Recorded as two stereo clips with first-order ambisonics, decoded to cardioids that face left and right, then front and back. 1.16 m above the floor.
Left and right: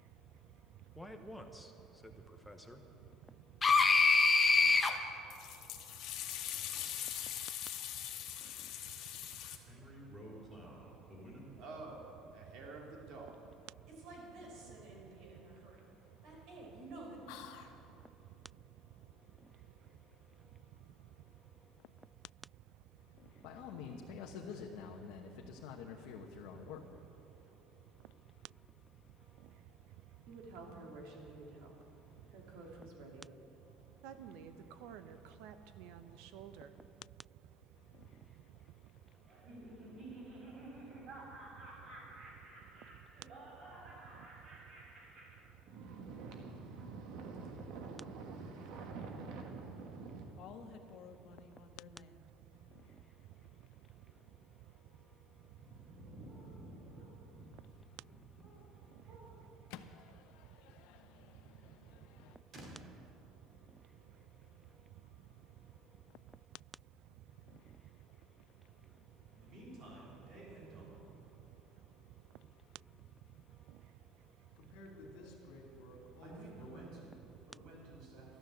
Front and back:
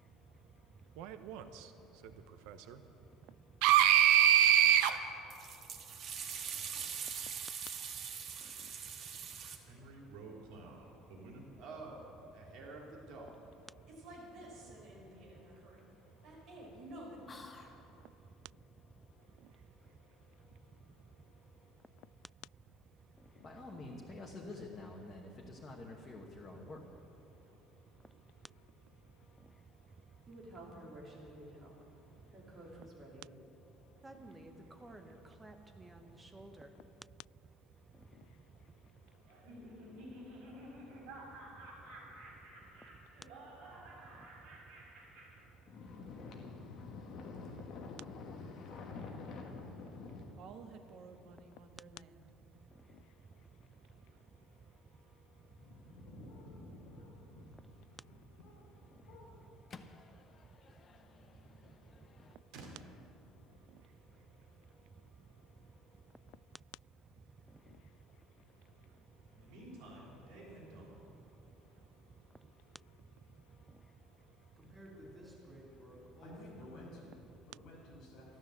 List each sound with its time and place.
0.9 s a man speaking: 175° left, 0.9 m
3.6 s a scream: 160° left, 1.0 m
5.3 s a running tap: 125° left, 1.2 m
9.7 s a man speaking: 175° right, 3.5 m
11.6 s a man speaking: 135° right, 2.5 m
13.9 s a woman speaking: 125° right, 4.5 m
17.3 s whispering: 75° left, 1.6 m
23.4 s a man speaking: 75° left, 1.2 m
30.3 s a woman speaking: 110° right, 3.5 m
34.0 s a woman speaking: 100° right, 1.1 m
39.3 s laughter: 145° right, 6.5 m
45.7 s snoring: 55° right, 1.5 m
50.4 s a woman speaking: 135° left, 1.3 m
55.6 s a bird: 40° right, 4 m
59.7 s a microwave: 70° left, 0.6 m
62.5 s a door slam: 150° right, 2.5 m
69.3 s a man speaking: 145° right, 6.5 m
74.6 s a man speaking: 100° left, 3 m
76.2 s a man speaking: 50° right, 6 m